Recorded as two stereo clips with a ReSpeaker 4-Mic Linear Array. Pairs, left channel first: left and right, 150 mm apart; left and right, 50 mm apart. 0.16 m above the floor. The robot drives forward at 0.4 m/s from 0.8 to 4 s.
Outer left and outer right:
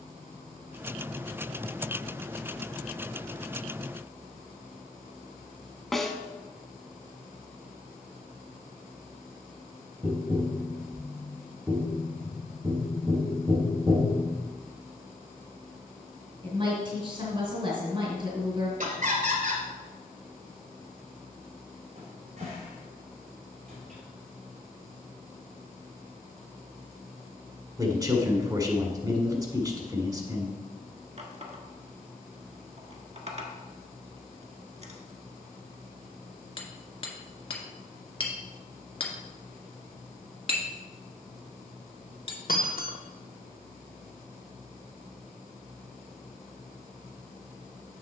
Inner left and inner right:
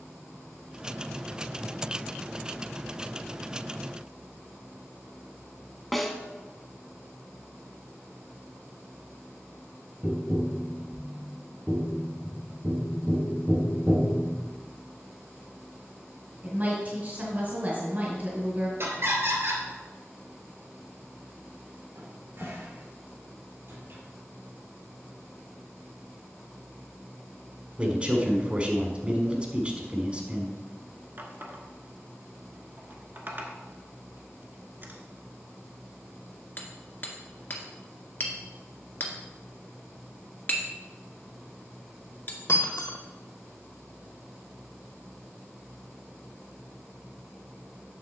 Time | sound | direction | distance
5.9 | a snare drum | centre (ahead or behind) | 0.8 m
10.0 | tapping | 20° right (ahead or behind) | 2 m
16.4 | a woman speaking | 35° right (ahead or behind) | 1.9 m
18.8 | laughter | 60° right (ahead or behind) | 3 m
21.9 | a cupboard door | 60° right (ahead or behind) | 2.5 m
27.8 | a man speaking | 25° right (ahead or behind) | 1.2 m
31.2 | a running tap | 50° right (ahead or behind) | 1.2 m
36.6 | hammering | 40° left (ahead or behind) | 1.4 m
42.5 | breaking glass | 80° left | 1.4 m